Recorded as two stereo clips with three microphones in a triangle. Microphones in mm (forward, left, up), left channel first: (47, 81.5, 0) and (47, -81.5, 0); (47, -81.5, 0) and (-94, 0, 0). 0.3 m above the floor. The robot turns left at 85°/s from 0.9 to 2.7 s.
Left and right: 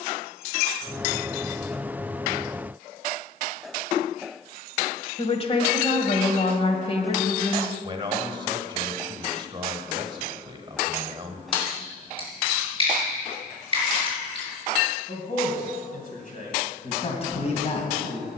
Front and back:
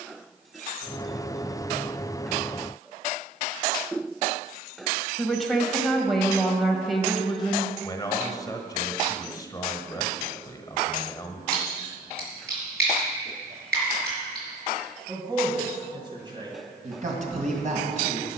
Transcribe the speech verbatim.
We were tramping our way along our favorite woodland when on the subject she would stride restlessly up and down. Of course, Mister Snake. We've got to leave that to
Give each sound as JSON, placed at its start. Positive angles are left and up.
{"t": 5.2, "sound": "a woman speaking", "azimuth_deg": 60, "distance_m": 1.5}
{"t": 7.8, "sound": "a man speaking", "azimuth_deg": -70, "distance_m": 1.4}
{"t": 11.5, "sound": "a splash", "azimuth_deg": 145, "distance_m": 4.5}
{"t": 15.1, "sound": "a man speaking", "azimuth_deg": 95, "distance_m": 2.5}
{"t": 16.8, "sound": "a man speaking", "azimuth_deg": 130, "distance_m": 2.5}